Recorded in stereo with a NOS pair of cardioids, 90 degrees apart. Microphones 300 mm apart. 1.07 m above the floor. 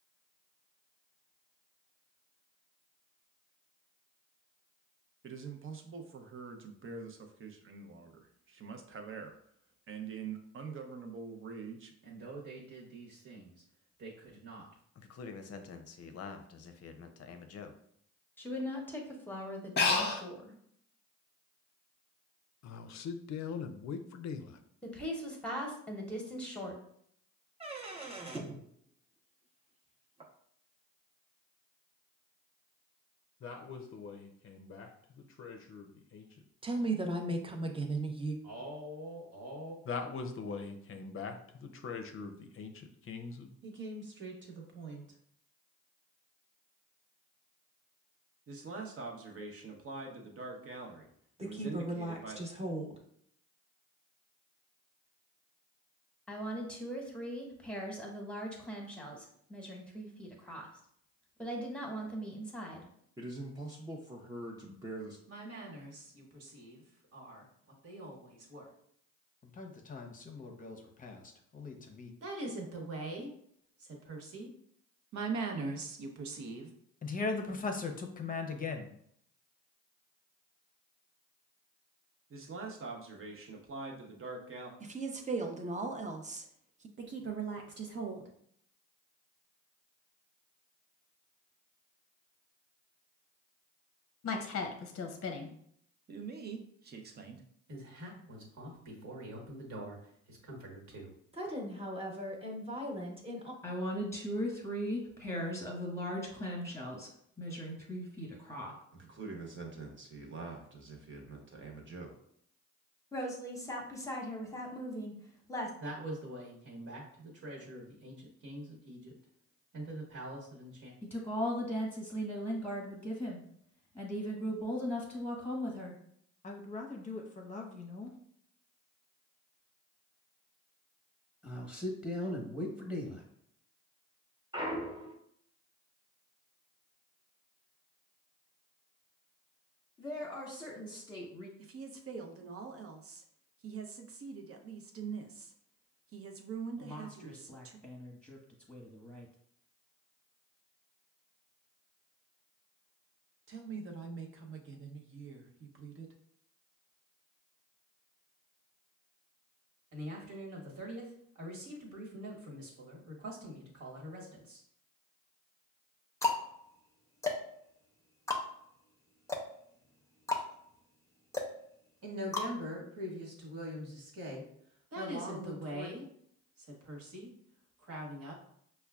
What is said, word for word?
It is impossible for her to bear the suffocation any longer. She must have air, and in ungovernable rage, And though they did these things, they could not. Concluding the sentence, he laughed as if he had meant to aim a joke. She would not take the flour the day before. I'll sit down and wait for daylight. The pace was fast and the distance short. That was the way he came back to the treasure of the ancient. Tell me that I may come again in a year. All, all. That was the way he came back to the treasure of the ancient kings. Of... He came straight to the point. This last observation applied to the dark gallery. The keeper relaxed his hold. I wanted two or three pairs of the large clamshells, measuring three feet across, but I did not want the meat inside. It is impossible for her to bear this. My manners, you perceive, are what they always were. From time to time, similar bills were passed, only to meet. That isn't the way, said Percy. My manners, you perceive. And here the professor took command again. This last observation applied to the dark gallery. If he has failed in all else, he... The keeper relaxed his hold. Mike's head was still spinning. "To me," she exclaimed. His hat was off before he opened the door, his comforter too. Sudden, however, and violent in all. I wanted two or three pairs of the large clamshells, measuring three feet across. Concluding the sentence, he laughed as if he had meant to aim a joke. Rosalie sat beside her without moving, lest... That was the way he came back to the treasure of the ancient kings of Egypt, and to the palace of enchantment. He took all the dances Lena Lingard would give him, and even grew bold enough to walk home with her. I would rather do it for love, you know. I'll sit down and wait for daylight. There are certain state re- If he has failed in all else, he has succeeded at least in this. He has ruined the, the monstrous black to- banner jerked its way to the right. Tell me that I may come again in a year, he pleaded. In the afternoon of the thirtieth, I received a brief note from Miss Fuller requesting me to call at her residence. In November, previous to William's escape... That isn't the way, said Percy, crowding up.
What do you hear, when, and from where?
5.2 s a man speaking: 45° right, 0.7 m
12.0 s a man speaking: 40° right, 1.1 m
14.9 s a man speaking: 55° left, 0.6 m
18.4 s a woman speaking: 5° left, 0.9 m
19.8 s breathing: 35° left, 0.7 m
22.6 s a man speaking: 65° left, 0.5 m
24.8 s a woman speaking: 5° left, 1.0 m
27.6 s a squeak: 20° right, 0.7 m
33.4 s a man speaking: 45° left, 0.5 m
36.6 s a woman speaking: 20° right, 0.6 m
38.4 s a man speaking: 60° right, 1.5 m
39.9 s a man speaking: 45° left, 0.6 m
43.6 s a woman speaking: 40° right, 1.2 m
48.5 s a man speaking: 50° right, 0.9 m
51.4 s a woman speaking: 20° right, 1.0 m
56.3 s a woman speaking: 5° left, 1.1 m
63.2 s a man speaking: 10° right, 0.6 m
65.3 s a woman speaking: 60° right, 1.4 m
69.4 s a man speaking: 25° left, 0.7 m
72.2 s a woman speaking: 50° right, 1.1 m
75.1 s a woman speaking: 70° right, 0.8 m
77.0 s a man speaking: 30° left, 0.7 m
82.3 s a man speaking: 45° right, 1.0 m
84.8 s a woman speaking: 25° right, 0.6 m
87.0 s a woman speaking: 40° right, 0.5 m
94.2 s a woman speaking: 50° left, 0.6 m
96.1 s a man speaking: 35° right, 0.7 m
97.7 s a man speaking: 65° right, 1.4 m
101.3 s a woman speaking: 20° right, 1.0 m
103.6 s a woman speaking: 10° left, 1.3 m
108.9 s a man speaking: 40° right, 1.1 m
113.1 s a woman speaking: 10° left, 1.0 m
115.8 s a man speaking: 55° right, 1.2 m
121.0 s a woman speaking: 5° left, 1.3 m
126.4 s a woman speaking: 25° left, 0.8 m
131.4 s a man speaking: 5° right, 1.2 m
134.5 s a clunk: 15° right, 1.0 m
140.0 s a woman speaking: 15° left, 1.0 m
141.6 s a woman speaking: 50° right, 0.7 m
146.8 s a man speaking: 5° left, 1.3 m
153.5 s a woman speaking: 45° right, 0.8 m
159.9 s a man speaking: 65° right, 1.5 m
166.2 s ticking: 10° left, 0.7 m
172.0 s a woman speaking: 55° right, 1.4 m
174.9 s a woman speaking: 55° right, 1.3 m